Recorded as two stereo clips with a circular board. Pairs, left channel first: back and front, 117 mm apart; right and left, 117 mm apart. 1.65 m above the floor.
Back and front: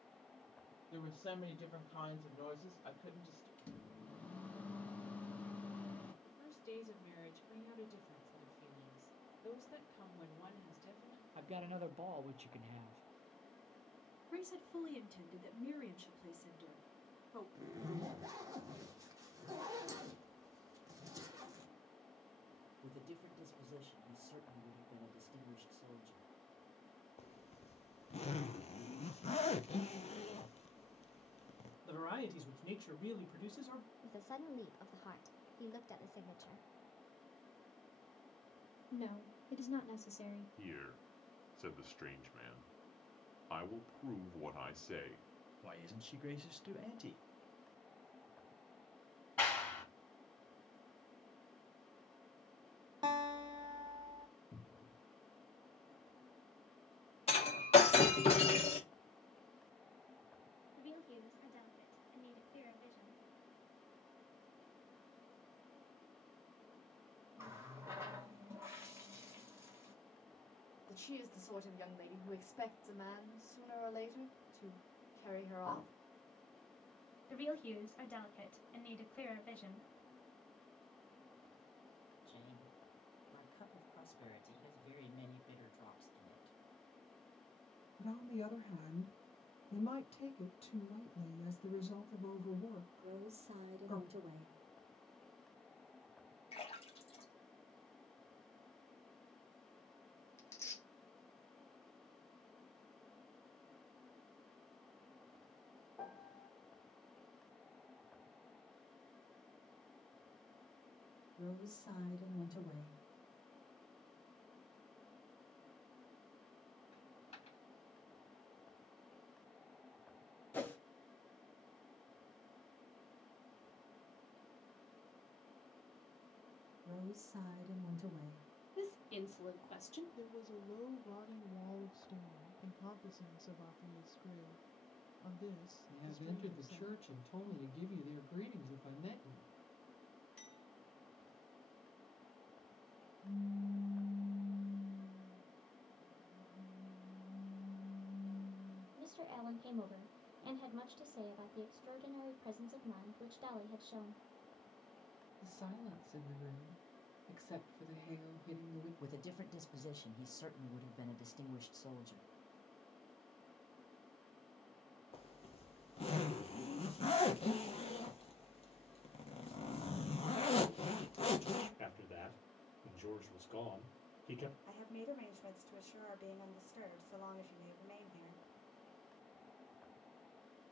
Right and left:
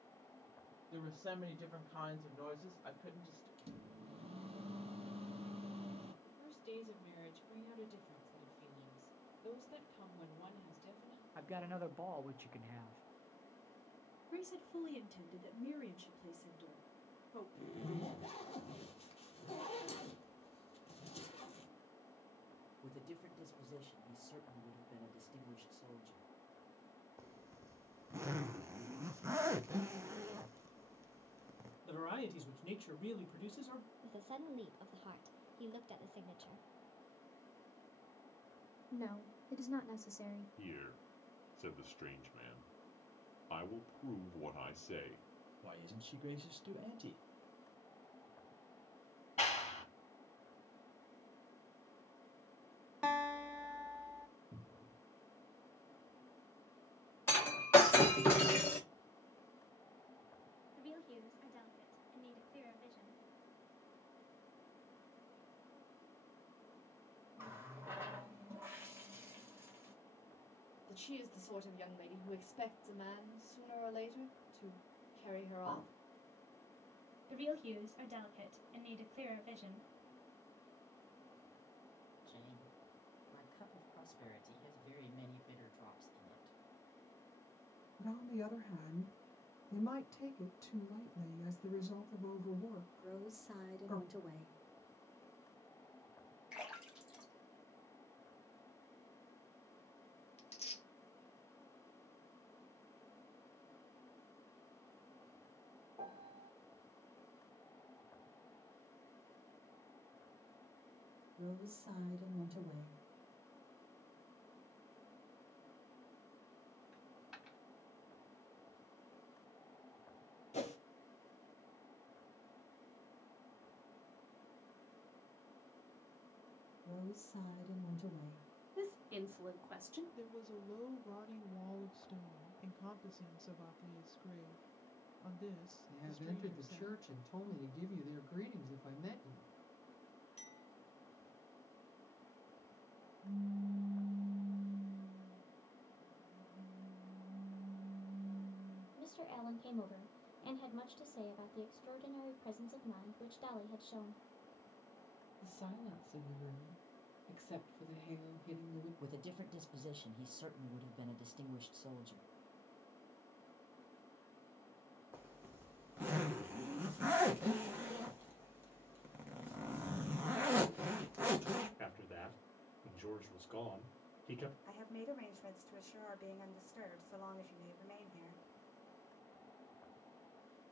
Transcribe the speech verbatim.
There were so many different kinds of noises, I couldn't just... The first days of marriage bring out a different set of feelings. Those that come when one has definite... I've got another ball which you can have. Grace had fully intended that Miriam should play center. Hope. With a different disposition, he certainly would have been a distinguished soldier. The varieties which nature really produces are... With a sudden leap of the heart, he looked at the signature. No, it is not necessary. Here, said the strange man. I will prove what I say. Why isn't she gracious to Auntie? The real views are delicate and need a clearer vision. That she is the sort of young lady who expects a man, sooner or later, to carry her off. The real hues are delicate and need a clearer vision. Jane, my cup of prosperity has very many bitter drops in it. But on the other hand, you might take it too lightly as the result of overwork. Rose sighed and oh. went away. Rose sighed and went away. Rose sighed and went away. This insolent question. It was a low, rotting wall of stone, encompassing Sabathier's grave. On this, I have entered the church and told me to give you their greetings if I met you. Mister Allen came over, and had much to say about the extraordinary presence of mind which Dolly had shown. The silence in the room, except for the hail hitting the window. With a different disposition, he certainly would have been a distinguished soldier. After that, when George was gone, he kept... I have made arrangements to assure our being undisturbed so long as you may remain here.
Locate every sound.
0.9 s a woman speaking: 135° left, 1.2 m; by 3.5 s 150° right, 1.6 m
3.6 s a microwave: 105° left, 0.6 m
6.2 s a woman speaking: 115° right, 1.8 m
11.3 s a man speaking: 20° left, 0.5 m
14.3 s a woman speaking: 105° right, 2 m
17.6 s a zipper: 60° right, 0.9 m
22.8 s a man speaking: 5° left, 1.1 m
27.2 s a zipper: 155° left, 0.5 m
31.9 s a man speaking: 125° right, 1.7 m
34.0 s a woman speaking: 120° left, 0.6 m
38.9 s a woman speaking: 155° right, 0.6 m
40.6 s a man speaking: 95° right, 1.1 m
45.6 s a man speaking: 80° left, 0.8 m
49.4 s a clap: 105° right, 2 m
53.0 s a guitar: 15° left, 1.3 m
54.5 s a cupboard door: 110° left, 0.5 m
57.3 s breaking glass: 160° right, 1.9 m
60.8 s a woman speaking: 175° right, 1.8 m
67.4 s a running tap: 45° left, 0.9 m
70.9 s a woman speaking: 115° right, 1.6 m
75.7 s a bird: 110° right, 1.3 m
77.3 s a woman speaking: 100° left, 1.6 m
82.2 s a woman speaking: 140° right, 1.7 m
88.0 s a woman speaking: 150° right, 1.1 m
93.0 s a woman speaking: straight ahead, 1.0 m
96.5 s a splash: 175° left, 1.8 m
100.4 s tearing paper: 115° right, 1.2 m
106.0 s a piano: 80° left, 1.1 m
111.4 s a woman speaking: 125° left, 1.4 m
116.9 s a dropped coin: 175° left, 1.9 m
120.5 s a whoosh: 105° right, 1.0 m
126.8 s a woman speaking: 60° right, 1.2 m
128.8 s a woman speaking: 160° left, 1.1 m
130.1 s a woman speaking: 170° right, 0.5 m
135.9 s a woman speaking: 150° right, 1.2 m
140.4 s a clink: 100° right, 2 m
143.2 s a pop: 155° right, 2.5 m
149.0 s a woman speaking: 45° right, 1.0 m
155.4 s a woman speaking: 120° right, 1.7 m
159.0 s a man speaking: 125° left, 0.8 m
165.1 s a zipper: 160° left, 1.1 m
171.8 s a man speaking: 165° right, 1.9 m
174.7 s a woman speaking: 155° right, 2.0 m